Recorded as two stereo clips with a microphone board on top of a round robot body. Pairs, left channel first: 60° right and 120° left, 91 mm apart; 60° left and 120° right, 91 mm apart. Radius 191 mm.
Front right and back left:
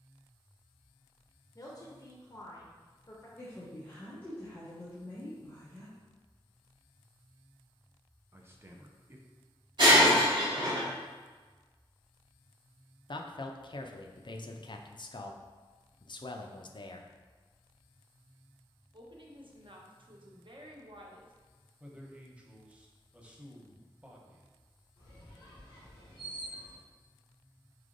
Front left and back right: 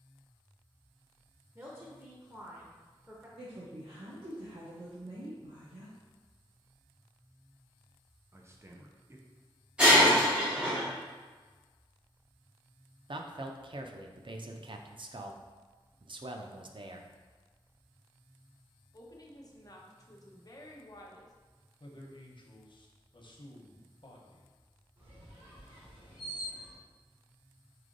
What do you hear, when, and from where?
1.6 s a woman speaking: 75° right, 1.0 m
3.4 s a woman speaking: 130° right, 1.0 m
8.3 s a man speaking: straight behind, 0.6 m
9.8 s breaking glass: 160° left, 0.7 m
13.1 s a man speaking: 95° right, 0.6 m
18.9 s a woman speaking: 105° left, 1.0 m
21.8 s a man speaking: 45° left, 1.0 m
25.0 s a squeak: 105° right, 1.6 m